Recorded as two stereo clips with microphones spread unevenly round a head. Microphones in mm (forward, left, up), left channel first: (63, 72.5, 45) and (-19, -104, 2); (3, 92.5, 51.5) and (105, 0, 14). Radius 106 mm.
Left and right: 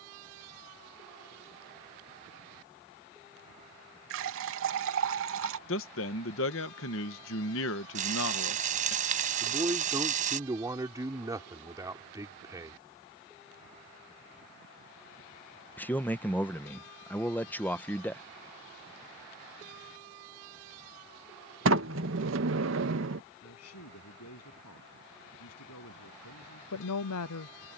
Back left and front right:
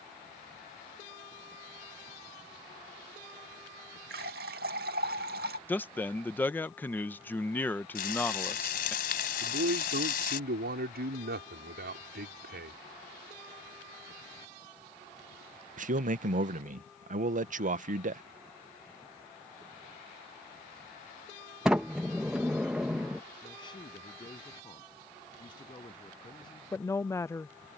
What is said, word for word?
Just then, the dugout canoes drew nearer to the Nautilus. The boys don't seem to want to do nothing without big pay. If you'll make him over to me, I will let you off your debt. But no matter,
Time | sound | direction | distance
4.1 | a running tap | 95° right | ?
5.7 | a man speaking | 65° left | ?
8.0 | frying | 175° right | ?
9.4 | a man speaking | 40° right | ?
15.8 | a man speaking | 10° right | ?
21.6 | a sliding door | 140° right | ?
23.4 | a man speaking | 85° left | ?
26.7 | a woman speaking | 65° left | ?